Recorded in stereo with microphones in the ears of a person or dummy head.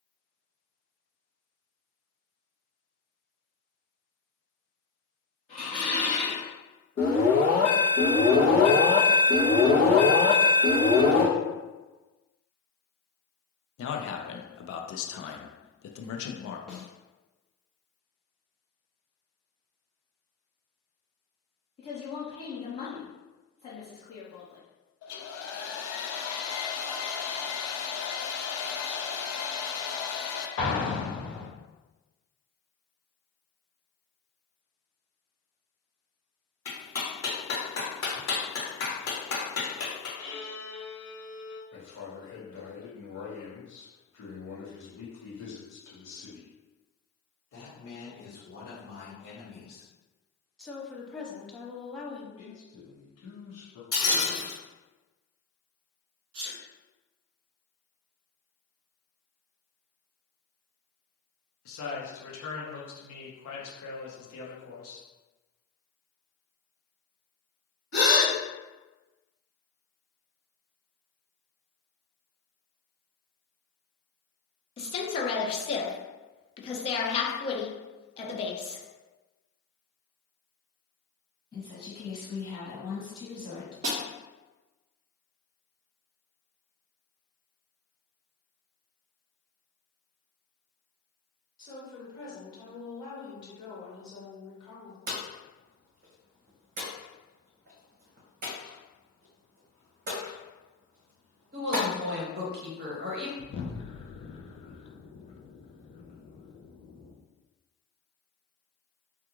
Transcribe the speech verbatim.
Now it happened about this time that the merchant Mark Because you won't pay me the money, said Missus Clear boldly. My father had died in New Orleans during one of his weekly visits to the city. That man is one of my enemies. So for the present, I will allow him to Besides, to return looks to me quite as perilous as the other course. The stems are rather stiff because they are half woody at the base. In such a case, we have at once to resort. So for the present, I will allow him to go on his own reconnaissance. Who will employ a bookkeeper, or even...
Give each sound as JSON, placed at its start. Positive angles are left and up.
{"t": 5.5, "sound": "dishes clattering", "side_deg": 30, "distance_m": 0.7}
{"t": 7.0, "sound": "an alarm", "side_deg": 45, "distance_m": 0.9}
{"t": 13.8, "sound": "a man speaking", "side_deg": 75, "distance_m": 0.5}
{"t": 16.7, "sound": "a snare drum", "side_deg": 5, "distance_m": 0.6}
{"t": 21.8, "sound": "a woman speaking", "side_deg": 30, "distance_m": 0.6}
{"t": 25.0, "sound": "a hair dryer", "side_deg": 85, "distance_m": 0.5}
{"t": 30.6, "sound": "an explosion", "side_deg": 65, "distance_m": 1.4}
{"t": 36.6, "sound": "a clap", "side_deg": 70, "distance_m": 1.1}
{"t": 40.2, "sound": "a violin", "side_deg": 15, "distance_m": 1.0}
{"t": 41.7, "sound": "a man speaking", "side_deg": 80, "distance_m": 1.4}
{"t": 47.5, "sound": "a man speaking", "side_deg": 70, "distance_m": 1.3}
{"t": 50.6, "sound": "a woman speaking", "side_deg": 5, "distance_m": 0.5}
{"t": 52.4, "sound": "a man speaking", "side_deg": 85, "distance_m": 1.4}
{"t": 53.9, "sound": "breaking glass", "side_deg": 65, "distance_m": 1.5}
{"t": 56.3, "sound": "a sneeze", "side_deg": -65, "distance_m": 0.9}
{"t": 61.6, "sound": "a man speaking", "side_deg": 80, "distance_m": 0.9}
{"t": 67.9, "sound": "a gasp", "side_deg": 45, "distance_m": 1.8}
{"t": 74.8, "sound": "a woman speaking", "side_deg": 35, "distance_m": 0.7}
{"t": 81.5, "sound": "a woman speaking", "side_deg": 25, "distance_m": 1.6}
{"t": 83.8, "sound": "a snare drum", "side_deg": -40, "distance_m": 0.6}
{"t": 91.6, "sound": "a woman speaking", "side_deg": 25, "distance_m": 1.3}
{"t": 95.1, "sound": "hammering", "side_deg": -45, "distance_m": 0.7}
{"t": 101.5, "sound": "a woman speaking", "side_deg": -55, "distance_m": 0.9}
{"t": 103.4, "sound": "an explosion", "side_deg": 30, "distance_m": 0.5}